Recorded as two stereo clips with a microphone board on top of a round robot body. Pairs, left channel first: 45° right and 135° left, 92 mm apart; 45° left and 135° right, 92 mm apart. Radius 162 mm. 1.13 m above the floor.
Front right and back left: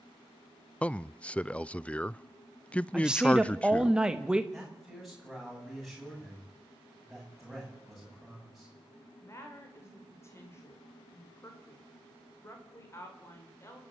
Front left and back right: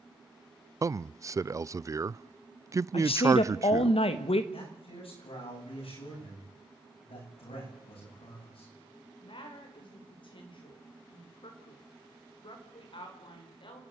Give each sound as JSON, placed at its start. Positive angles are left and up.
{"t": 0.8, "sound": "a man speaking", "azimuth_deg": -115, "distance_m": 0.5}
{"t": 2.9, "sound": "a woman speaking", "azimuth_deg": 55, "distance_m": 1.5}
{"t": 4.5, "sound": "a man speaking", "azimuth_deg": 45, "distance_m": 10.0}
{"t": 9.2, "sound": "a woman speaking", "azimuth_deg": 15, "distance_m": 4.5}